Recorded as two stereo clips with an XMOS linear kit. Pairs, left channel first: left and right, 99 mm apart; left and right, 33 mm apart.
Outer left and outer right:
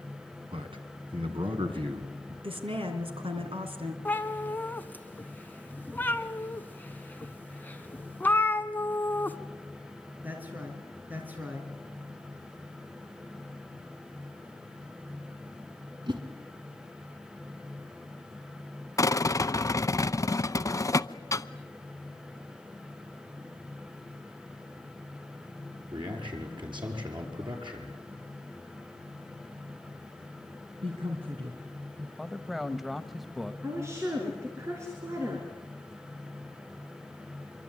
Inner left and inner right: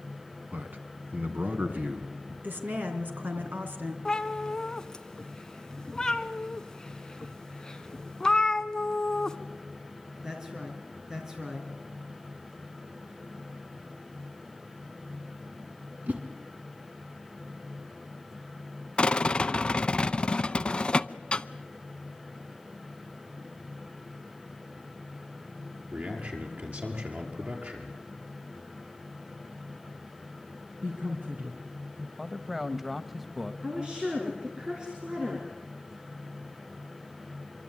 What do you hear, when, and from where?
0.5 s a man speaking: 60° right (ahead or behind), 2.5 m
2.4 s a woman speaking: 70° right (ahead or behind), 3 m
4.0 s a cat meowing: 20° left (ahead or behind), 1.2 m
10.2 s a man speaking: 20° right (ahead or behind), 4 m
16.1 s a whoosh: 55° right (ahead or behind), 2.5 m
19.0 s a rattle: 35° left (ahead or behind), 0.6 m
25.9 s a man speaking: 55° right (ahead or behind), 6 m
30.8 s a woman speaking: 70° right (ahead or behind), 3 m
32.2 s a man speaking: centre (ahead or behind), 1.1 m
33.6 s a woman speaking: 30° right (ahead or behind), 4.5 m